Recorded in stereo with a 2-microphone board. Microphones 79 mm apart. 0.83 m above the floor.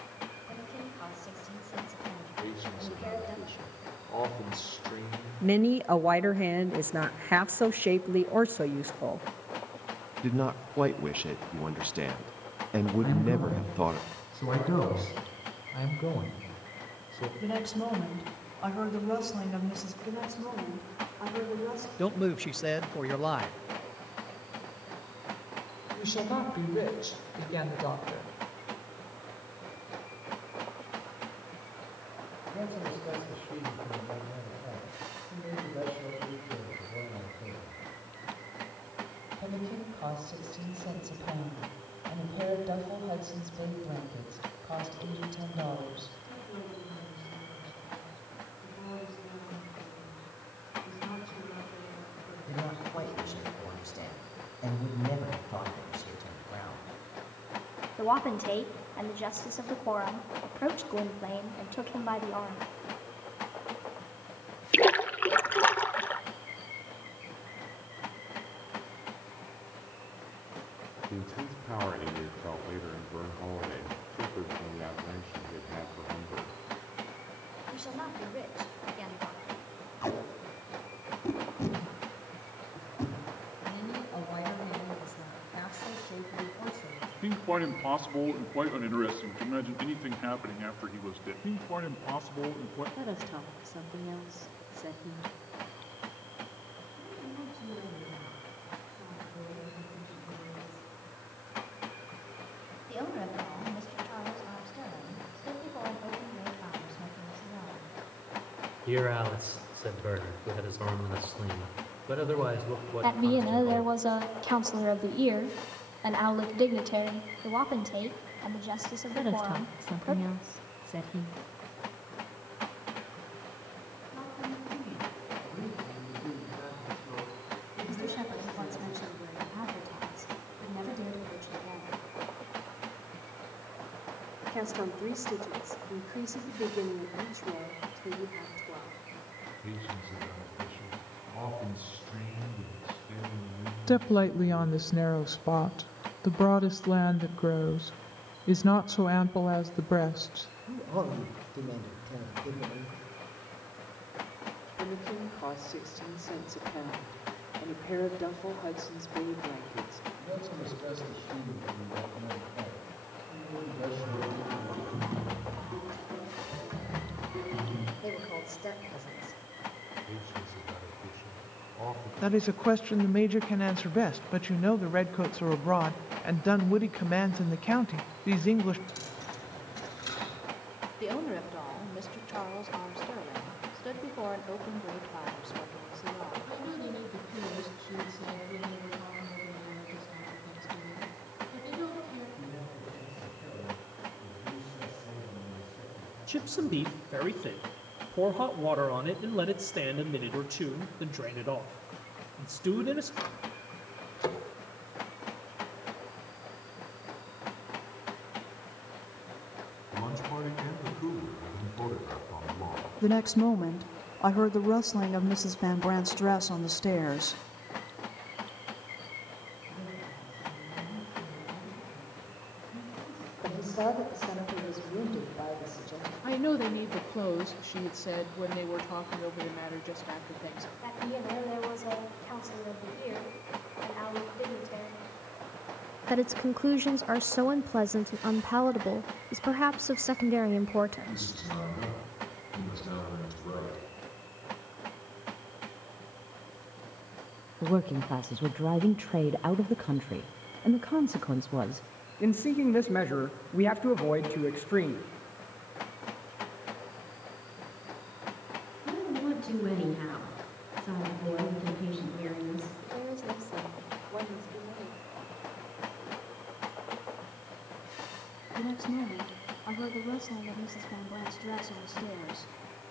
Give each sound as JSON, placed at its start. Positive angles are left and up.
{"t": 0.5, "sound": "a woman speaking", "side_deg": 0, "distance_m": 4.5}
{"t": 2.4, "sound": "a man speaking", "side_deg": 70, "distance_m": 2.0}
{"t": 5.4, "sound": "a woman speaking", "side_deg": -25, "distance_m": 0.6}
{"t": 10.2, "sound": "a man speaking", "side_deg": -20, "distance_m": 0.8}
{"t": 13.0, "sound": "a man speaking", "side_deg": 65, "distance_m": 7.5}
{"t": 15.7, "sound": "a man speaking", "side_deg": 60, "distance_m": 3.0}
{"t": 17.4, "sound": "a woman speaking", "side_deg": 0, "distance_m": 4.0}
{"t": 20.0, "sound": "a woman speaking", "side_deg": -35, "distance_m": 3.5}
{"t": 22.0, "sound": "a man speaking", "side_deg": 5, "distance_m": 0.6}
{"t": 26.0, "sound": "a woman speaking", "side_deg": 65, "distance_m": 3.5}
{"t": 32.5, "sound": "a man speaking", "side_deg": -25, "distance_m": 5.5}
{"t": 39.4, "sound": "a woman speaking", "side_deg": -75, "distance_m": 4.5}
{"t": 46.2, "sound": "a woman speaking", "side_deg": 85, "distance_m": 8.0}
{"t": 52.5, "sound": "a man speaking", "side_deg": 50, "distance_m": 6.0}
{"t": 58.0, "sound": "a woman speaking", "side_deg": 25, "distance_m": 2.0}
{"t": 64.7, "sound": "a splash", "side_deg": 25, "distance_m": 0.6}
{"t": 71.1, "sound": "a man speaking", "side_deg": -15, "distance_m": 1.8}
{"t": 77.7, "sound": "a woman speaking", "side_deg": -15, "distance_m": 3.5}
{"t": 80.0, "sound": "tape being pulled", "side_deg": 40, "distance_m": 2.5}
{"t": 83.7, "sound": "a woman speaking", "side_deg": 80, "distance_m": 4.5}
{"t": 87.2, "sound": "a man speaking", "side_deg": -20, "distance_m": 1.3}
{"t": 91.4, "sound": "a man speaking", "side_deg": 35, "distance_m": 1.0}
{"t": 93.0, "sound": "a woman speaking", "side_deg": -45, "distance_m": 1.6}
{"t": 97.0, "sound": "a woman speaking", "side_deg": -50, "distance_m": 9.0}
{"t": 102.9, "sound": "a woman speaking", "side_deg": 10, "distance_m": 4.0}
{"t": 108.9, "sound": "a man speaking", "side_deg": -20, "distance_m": 2.5}
{"t": 113.0, "sound": "a woman speaking", "side_deg": -60, "distance_m": 1.5}
{"t": 117.4, "sound": "a woman speaking", "side_deg": -55, "distance_m": 1.4}
{"t": 119.2, "sound": "a woman speaking", "side_deg": -15, "distance_m": 0.9}
{"t": 124.1, "sound": "a woman speaking", "side_deg": 20, "distance_m": 9.0}
{"t": 127.9, "sound": "a woman speaking", "side_deg": -40, "distance_m": 5.5}
{"t": 134.5, "sound": "a woman speaking", "side_deg": -45, "distance_m": 2.0}
{"t": 139.6, "sound": "a man speaking", "side_deg": -20, "distance_m": 6.0}
{"t": 143.9, "sound": "a woman speaking", "side_deg": 50, "distance_m": 0.6}
{"t": 150.7, "sound": "a man speaking", "side_deg": -75, "distance_m": 2.5}
{"t": 154.8, "sound": "a woman speaking", "side_deg": 50, "distance_m": 2.5}
{"t": 160.2, "sound": "a man speaking", "side_deg": -80, "distance_m": 5.5}
{"t": 164.0, "sound": "singing", "side_deg": -45, "distance_m": 8.5}
{"t": 168.0, "sound": "a woman speaking", "side_deg": 55, "distance_m": 3.5}
{"t": 170.1, "sound": "a man speaking", "side_deg": -40, "distance_m": 3.0}
{"t": 172.2, "sound": "a woman speaking", "side_deg": 15, "distance_m": 0.7}
{"t": 178.9, "sound": "a dropped coin", "side_deg": 55, "distance_m": 5.5}
{"t": 181.0, "sound": "a woman speaking", "side_deg": 5, "distance_m": 1.6}
{"t": 186.5, "sound": "a woman speaking", "side_deg": -70, "distance_m": 7.0}
{"t": 192.4, "sound": "a man speaking", "side_deg": 10, "distance_m": 7.0}
{"t": 196.3, "sound": "a man speaking", "side_deg": -45, "distance_m": 1.2}
{"t": 203.2, "sound": "a microwave", "side_deg": 60, "distance_m": 1.5}
{"t": 209.9, "sound": "a man speaking", "side_deg": 55, "distance_m": 3.0}
{"t": 213.0, "sound": "a woman speaking", "side_deg": 50, "distance_m": 0.7}
{"t": 219.7, "sound": "a woman speaking", "side_deg": 75, "distance_m": 6.5}
{"t": 223.4, "sound": "a woman speaking", "side_deg": 65, "distance_m": 2.5}
{"t": 226.2, "sound": "a woman speaking", "side_deg": 45, "distance_m": 1.5}
{"t": 230.8, "sound": "a woman speaking", "side_deg": 35, "distance_m": 5.0}
{"t": 236.1, "sound": "a woman speaking", "side_deg": -30, "distance_m": 0.5}
{"t": 241.1, "sound": "a man speaking", "side_deg": 75, "distance_m": 7.5}
{"t": 247.6, "sound": "a woman speaking", "side_deg": -25, "distance_m": 0.5}
{"t": 252.2, "sound": "a man speaking", "side_deg": 25, "distance_m": 1.1}
{"t": 258.9, "sound": "a woman speaking", "side_deg": 15, "distance_m": 8.0}
{"t": 262.8, "sound": "a woman speaking", "side_deg": -70, "distance_m": 2.5}
{"t": 268.6, "sound": "a woman speaking", "side_deg": 65, "distance_m": 1.3}